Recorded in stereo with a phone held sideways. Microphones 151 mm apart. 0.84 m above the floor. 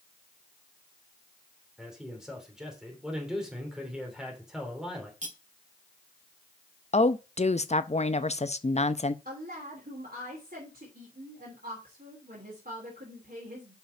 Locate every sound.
1.8 s a man speaking: 5° right (ahead or behind), 3 m
5.2 s cutlery clinking: 55° right (ahead or behind), 1.0 m
6.9 s a woman speaking: 45° left (ahead or behind), 0.5 m
9.2 s a woman speaking: 75° right (ahead or behind), 3 m